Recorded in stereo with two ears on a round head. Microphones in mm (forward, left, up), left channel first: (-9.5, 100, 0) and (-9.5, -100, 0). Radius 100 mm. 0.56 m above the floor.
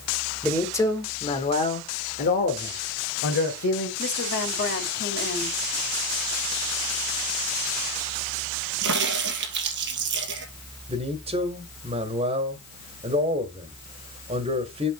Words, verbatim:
Benito, Manuel, and all of them, under a feeling... Mister Van Brandt came in. Benito, Manuel, and all of them, under a feeling...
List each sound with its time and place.
0.4 s a man speaking: 5° left (ahead or behind), 2 m; by 3.9 s 65° left (ahead or behind), 3 m
4.0 s a woman speaking: 45° left (ahead or behind), 2.5 m
8.8 s a crack: 55° right (ahead or behind), 3 m
10.9 s a man speaking: 25° right (ahead or behind), 1.5 m